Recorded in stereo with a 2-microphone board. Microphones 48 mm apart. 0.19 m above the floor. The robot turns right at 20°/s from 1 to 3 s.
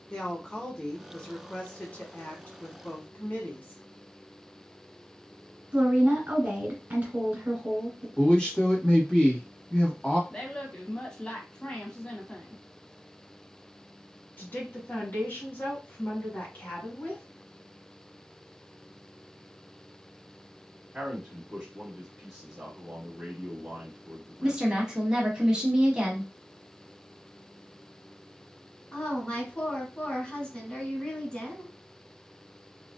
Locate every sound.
0.1 s a woman speaking: 25° left, 1.4 m; by 3.8 s 65° left, 1.4 m
5.7 s a woman speaking: 35° right (ahead or behind), 1.7 m
8.2 s a man speaking: 20° left (ahead or behind), 1.3 m
10.3 s a woman speaking: 20° left (ahead or behind), 1.1 m
14.4 s a woman speaking: 40° left (ahead or behind), 1.6 m
20.9 s a man speaking: 10° right (ahead or behind), 1.2 m
24.4 s a woman speaking: 15° right (ahead or behind), 1.0 m
28.9 s a woman speaking: 20° left (ahead or behind), 1.9 m